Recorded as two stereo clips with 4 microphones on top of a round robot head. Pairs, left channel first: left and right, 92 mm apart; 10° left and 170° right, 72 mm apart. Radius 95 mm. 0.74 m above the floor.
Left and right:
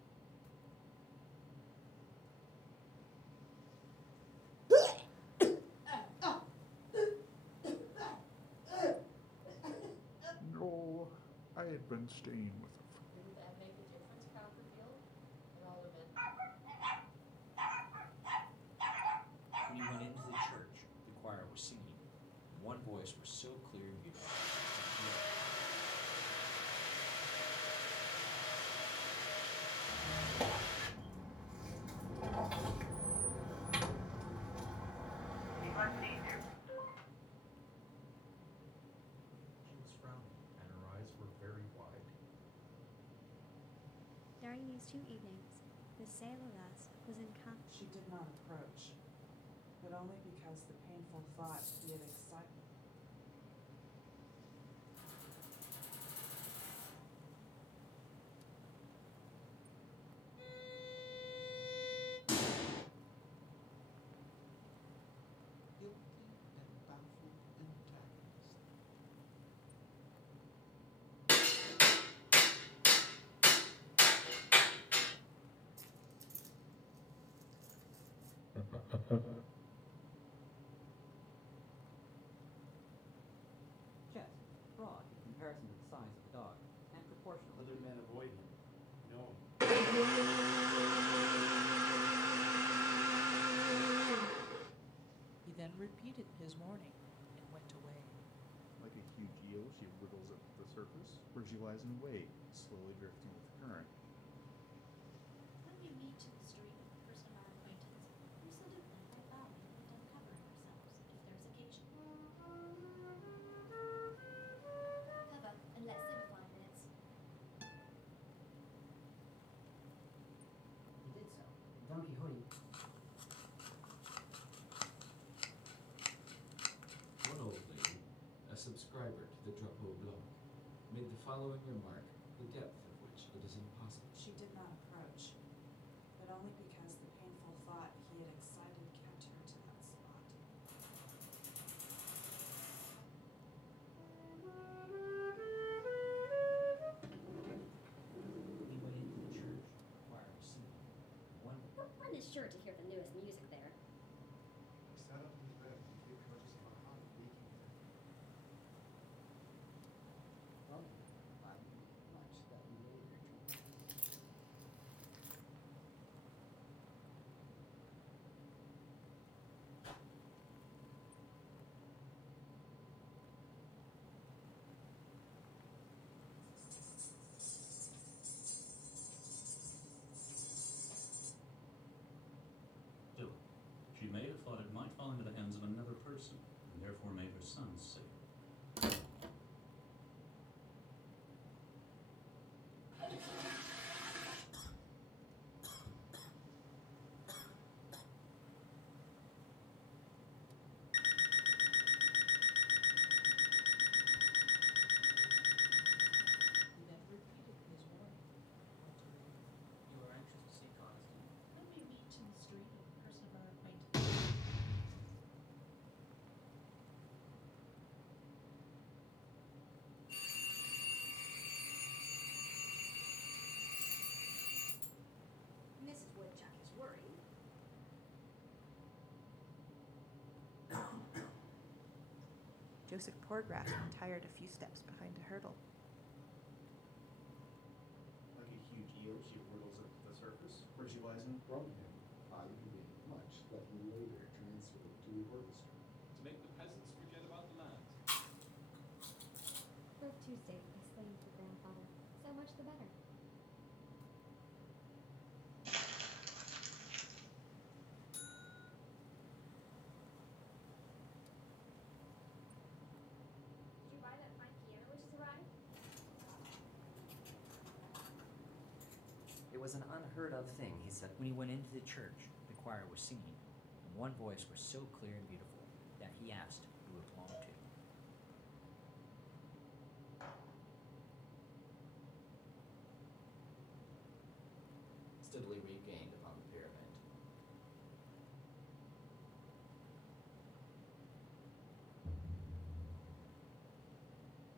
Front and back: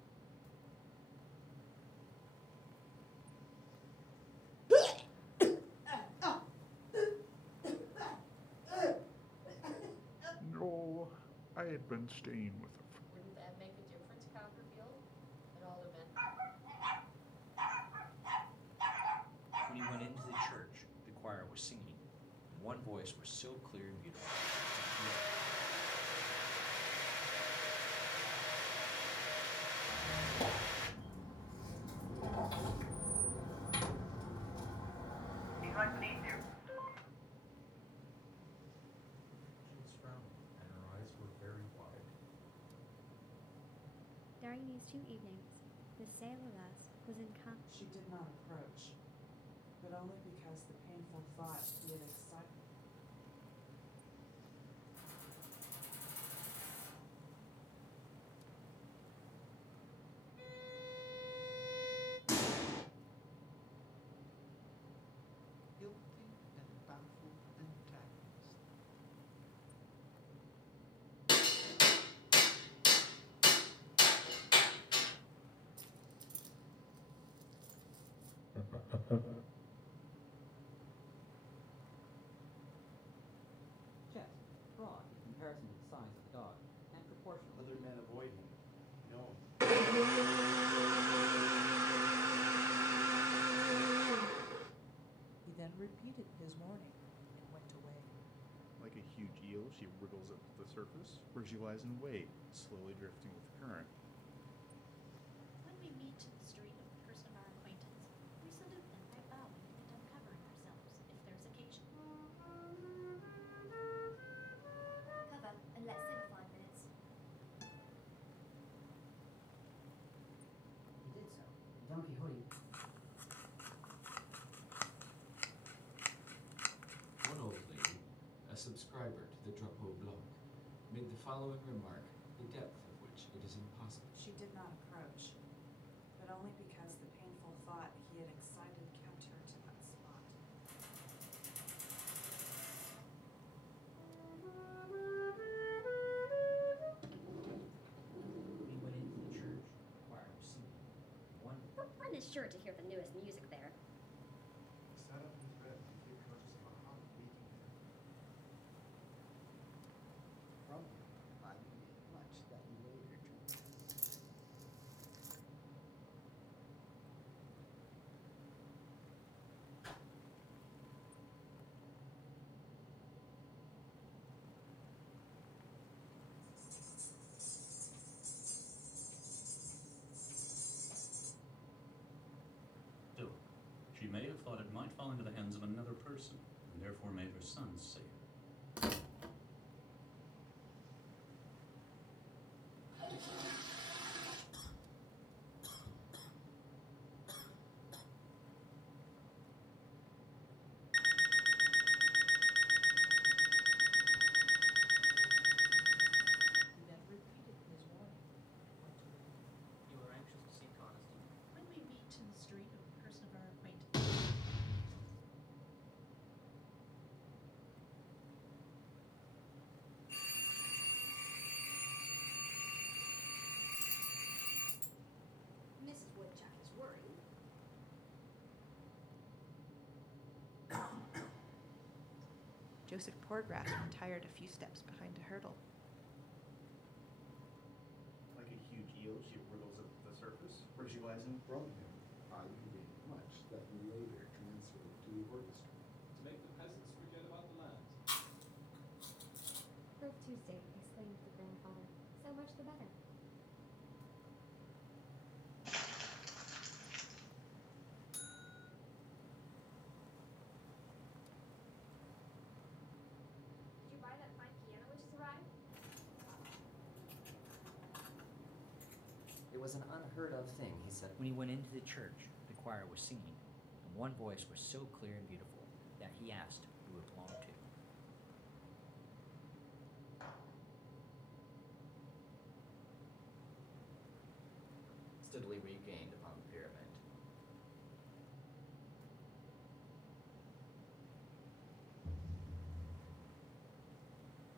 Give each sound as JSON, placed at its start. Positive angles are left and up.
{"t": 4.7, "sound": "a shout", "azimuth_deg": -95, "distance_m": 0.8}
{"t": 10.4, "sound": "a man speaking", "azimuth_deg": 80, "distance_m": 0.6}
{"t": 13.1, "sound": "a woman speaking", "azimuth_deg": 95, "distance_m": 4.0}
{"t": 16.2, "sound": "a dog barking", "azimuth_deg": -130, "distance_m": 0.8}
{"t": 19.7, "sound": "a man speaking", "azimuth_deg": 90, "distance_m": 1.7}
{"t": 24.1, "sound": "a scream", "azimuth_deg": 75, "distance_m": 4.5}
{"t": 29.9, "sound": "a squeak", "azimuth_deg": -10, "distance_m": 3.0}
{"t": 35.6, "sound": "a man speaking", "azimuth_deg": 110, "distance_m": 2.5}
{"t": 39.6, "sound": "a man speaking", "azimuth_deg": -35, "distance_m": 2.0}
{"t": 44.4, "sound": "a woman speaking", "azimuth_deg": 160, "distance_m": 0.7}
{"t": 47.7, "sound": "a woman speaking", "azimuth_deg": -30, "distance_m": 2.5}
{"t": 51.4, "sound": "a dropped coin", "azimuth_deg": 80, "distance_m": 4.5}
{"t": 54.9, "sound": "keys jangling", "azimuth_deg": 65, "distance_m": 4.0}
{"t": 60.4, "sound": "a violin", "azimuth_deg": 80, "distance_m": 5.0}
{"t": 62.3, "sound": "a pop", "azimuth_deg": 60, "distance_m": 3.0}
{"t": 65.8, "sound": "a woman speaking", "azimuth_deg": 85, "distance_m": 1.5}
{"t": 71.3, "sound": "hammering", "azimuth_deg": 15, "distance_m": 1.3}
{"t": 75.8, "sound": "keys jangling", "azimuth_deg": -150, "distance_m": 0.6}
{"t": 78.5, "sound": "laughter", "azimuth_deg": 25, "distance_m": 0.6}
{"t": 84.1, "sound": "a man speaking", "azimuth_deg": 35, "distance_m": 0.8}
{"t": 87.6, "sound": "a man speaking", "azimuth_deg": 50, "distance_m": 2.5}
{"t": 89.6, "sound": "a blender", "azimuth_deg": -135, "distance_m": 1.3}
{"t": 95.5, "sound": "a woman speaking", "azimuth_deg": 0, "distance_m": 0.8}
{"t": 98.8, "sound": "a man speaking", "azimuth_deg": 110, "distance_m": 0.5}
{"t": 105.6, "sound": "a woman speaking", "azimuth_deg": 115, "distance_m": 2.5}
{"t": 111.9, "sound": "a flute", "azimuth_deg": 55, "distance_m": 4.5}
{"t": 115.3, "sound": "a woman speaking", "azimuth_deg": 65, "distance_m": 2.5}
{"t": 117.6, "sound": "a guitar", "azimuth_deg": -25, "distance_m": 1.4}
{"t": 121.0, "sound": "a man speaking", "azimuth_deg": 30, "distance_m": 4.0}
{"t": 122.5, "sound": "scissors", "azimuth_deg": 75, "distance_m": 0.6}
{"t": 127.2, "sound": "a man speaking", "azimuth_deg": 95, "distance_m": 5.5}
{"t": 134.1, "sound": "a woman speaking", "azimuth_deg": 75, "distance_m": 2.5}
{"t": 140.7, "sound": "keys jangling", "azimuth_deg": 105, "distance_m": 3.0}
{"t": 144.0, "sound": "a flute", "azimuth_deg": -45, "distance_m": 0.6}
{"t": 147.0, "sound": "a sliding door", "azimuth_deg": -160, "distance_m": 1.1}
{"t": 148.6, "sound": "a man speaking", "azimuth_deg": 70, "distance_m": 2.5}
{"t": 151.8, "sound": "a woman speaking", "azimuth_deg": 115, "distance_m": 1.5}
{"t": 154.9, "sound": "a man speaking", "azimuth_deg": 60, "distance_m": 6.0}
{"t": 160.7, "sound": "a man speaking", "azimuth_deg": 95, "distance_m": 1.9}
{"t": 163.5, "sound": "keys jangling", "azimuth_deg": -160, "distance_m": 0.6}
{"t": 169.8, "sound": "a whoosh", "azimuth_deg": 100, "distance_m": 4.5}
{"t": 176.4, "sound": "a bell", "azimuth_deg": 55, "distance_m": 5.5}
{"t": 183.2, "sound": "a man speaking", "azimuth_deg": 105, "distance_m": 3.0}
{"t": 188.8, "sound": "tearing paper", "azimuth_deg": -95, "distance_m": 0.9}
{"t": 192.9, "sound": "a toilet flushing", "azimuth_deg": -160, "distance_m": 1.3}
{"t": 194.5, "sound": "a cough", "azimuth_deg": 40, "distance_m": 1.3}
{"t": 200.9, "sound": "an alarm clock", "azimuth_deg": 95, "distance_m": 0.5}
{"t": 206.8, "sound": "a woman speaking", "azimuth_deg": 80, "distance_m": 3.0}
{"t": 209.9, "sound": "a man speaking", "azimuth_deg": 80, "distance_m": 5.5}
{"t": 211.5, "sound": "a woman speaking", "azimuth_deg": 95, "distance_m": 6.0}
{"t": 213.9, "sound": "an explosion", "azimuth_deg": 40, "distance_m": 0.7}
{"t": 220.1, "sound": "a phone ringing", "azimuth_deg": 65, "distance_m": 4.0}
{"t": 223.7, "sound": "a dropped coin", "azimuth_deg": 105, "distance_m": 2.0}
{"t": 225.8, "sound": "a woman speaking", "azimuth_deg": -150, "distance_m": 1.4}
{"t": 230.7, "sound": "a cough", "azimuth_deg": 95, "distance_m": 5.5}
{"t": 232.9, "sound": "a woman speaking", "azimuth_deg": -100, "distance_m": 0.6}
{"t": 238.3, "sound": "a man speaking", "azimuth_deg": 75, "distance_m": 5.0}
{"t": 241.5, "sound": "a man speaking", "azimuth_deg": 80, "distance_m": 2.0}
{"t": 246.2, "sound": "a man speaking", "azimuth_deg": -5, "distance_m": 3.0}
{"t": 248.1, "sound": "chewing", "azimuth_deg": 30, "distance_m": 2.5}
{"t": 250.0, "sound": "a woman speaking", "azimuth_deg": -120, "distance_m": 0.9}
{"t": 255.7, "sound": "crumpling", "azimuth_deg": -80, "distance_m": 1.0}
{"t": 258.1, "sound": "a buzzer", "azimuth_deg": 105, "distance_m": 2.0}
{"t": 263.8, "sound": "a woman speaking", "azimuth_deg": 80, "distance_m": 6.0}
{"t": 265.7, "sound": "cutlery clinking", "azimuth_deg": 75, "distance_m": 5.5}
{"t": 269.5, "sound": "a man speaking", "azimuth_deg": 30, "distance_m": 1.7}
{"t": 271.2, "sound": "a man speaking", "azimuth_deg": 145, "distance_m": 1.0}
{"t": 277.3, "sound": "a cowbell", "azimuth_deg": 135, "distance_m": 1.5}
{"t": 280.2, "sound": "a gunshot", "azimuth_deg": 40, "distance_m": 1.3}
{"t": 285.2, "sound": "a man speaking", "azimuth_deg": 80, "distance_m": 2.5}
{"t": 292.0, "sound": "a thud", "azimuth_deg": -150, "distance_m": 1.1}